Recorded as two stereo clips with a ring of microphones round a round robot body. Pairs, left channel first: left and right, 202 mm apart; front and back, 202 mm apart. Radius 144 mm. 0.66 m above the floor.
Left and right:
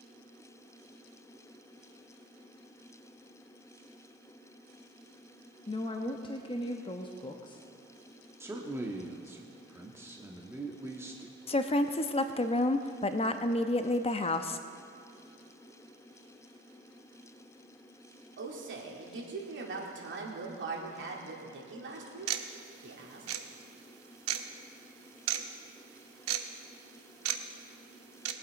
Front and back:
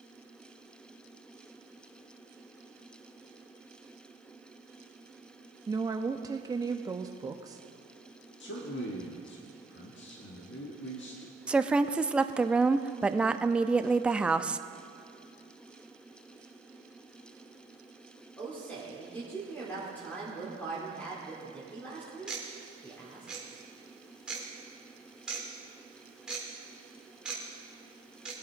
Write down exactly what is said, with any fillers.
No, I won't take any of those books. Certainly, Sir Prince, and at least... Sir Francis left the room, but not immediately the house. Oh, say, did you hear about the time Will Hardin had with Nicky last week? He asked.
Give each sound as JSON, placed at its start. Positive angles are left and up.
{"t": 5.7, "sound": "a woman speaking", "azimuth_deg": 125, "distance_m": 0.6}
{"t": 8.4, "sound": "a man speaking", "azimuth_deg": -15, "distance_m": 1.2}
{"t": 11.5, "sound": "a woman speaking", "azimuth_deg": 100, "distance_m": 0.5}
{"t": 18.4, "sound": "a woman speaking", "azimuth_deg": -85, "distance_m": 2.0}
{"t": 22.3, "sound": "ticking", "azimuth_deg": -95, "distance_m": 0.7}